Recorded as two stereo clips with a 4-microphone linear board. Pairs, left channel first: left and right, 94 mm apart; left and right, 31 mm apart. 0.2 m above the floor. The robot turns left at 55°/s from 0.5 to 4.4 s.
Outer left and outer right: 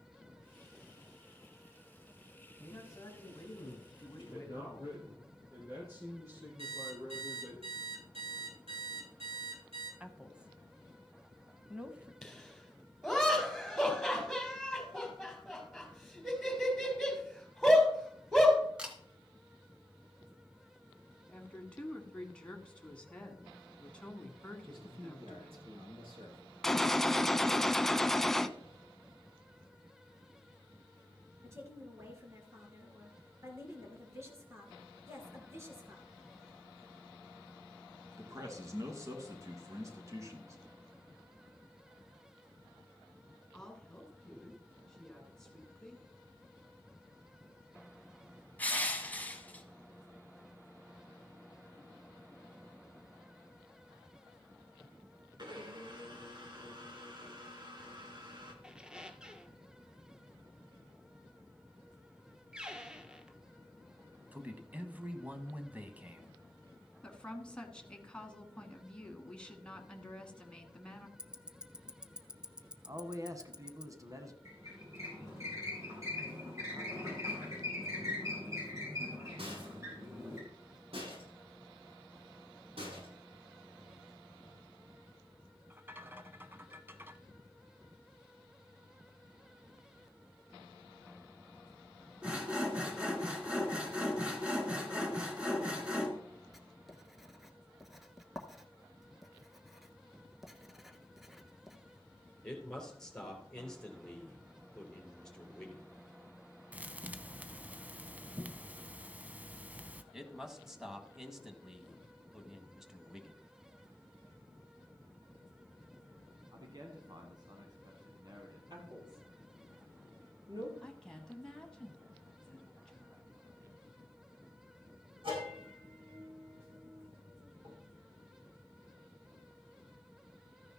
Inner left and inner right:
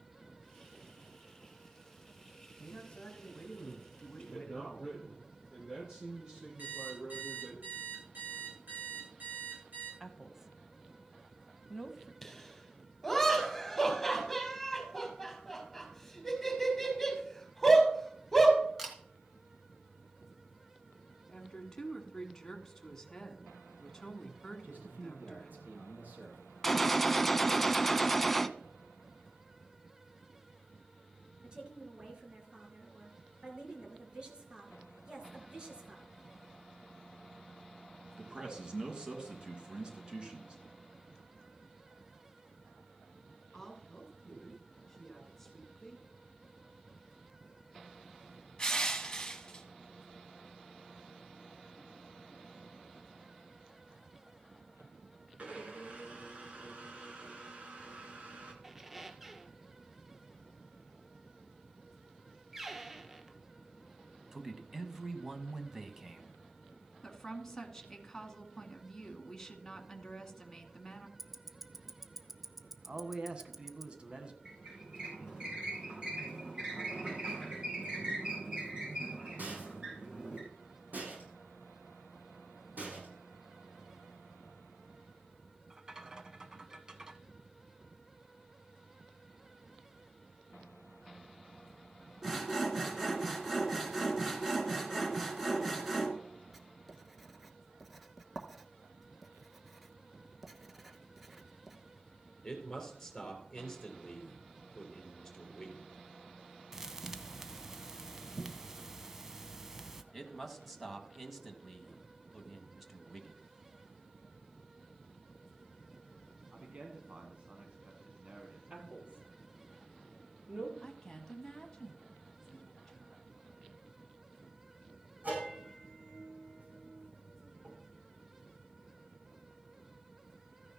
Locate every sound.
2.6 s a man speaking: 135° left, 2.5 m; by 5.0 s 35° left, 2.5 m
4.2 s a man speaking: 20° right (ahead or behind), 6 m; by 7.6 s 35° right (ahead or behind), 6 m
6.6 s an alarm clock: 80° right, 6.5 m
10.0 s a woman speaking: 10° right (ahead or behind), 1.1 m
12.2 s laughter: centre (ahead or behind), 4 m
18.8 s a camera shutter: 10° right (ahead or behind), 2.5 m
21.3 s a woman speaking: 10° left (ahead or behind), 2 m
24.6 s a man speaking: 70° right (ahead or behind), 5.5 m
26.6 s a gunshot: 5° left (ahead or behind), 0.6 m
31.4 s a woman speaking: 30° right (ahead or behind), 3.5 m
38.2 s a man speaking: 30° right (ahead or behind), 2.5 m
43.5 s a woman speaking: 10° left (ahead or behind), 2 m
48.6 s crushing: 20° left (ahead or behind), 1.3 m
55.4 s a blender: 50° right (ahead or behind), 2.5 m
58.6 s a squeak: 10° right (ahead or behind), 1.0 m
64.3 s a man speaking: 15° right (ahead or behind), 1.4 m
67.0 s a woman speaking: 10° left (ahead or behind), 1.7 m
71.2 s ticking: 10° right (ahead or behind), 0.7 m
72.8 s a man speaking: 35° right (ahead or behind), 1.3 m
74.5 s a squeak: 35° right (ahead or behind), 5.5 m
79.4 s a rattle: 80° right, 8 m
85.7 s a rattle: 25° right (ahead or behind), 0.9 m
92.2 s sawing: 10° right (ahead or behind), 2.5 m
96.5 s writing: 5° right (ahead or behind), 1.1 m
102.4 s a man speaking: 5° left (ahead or behind), 3.5 m
106.7 s a thud: 15° right (ahead or behind), 0.7 m
110.1 s a man speaking: 5° right (ahead or behind), 1.6 m
116.5 s a man speaking: 45° right (ahead or behind), 1.4 m
118.7 s a woman speaking: 50° right (ahead or behind), 5 m
120.8 s a woman speaking: 10° left (ahead or behind), 1.2 m
125.2 s a bell: 70° right (ahead or behind), 5 m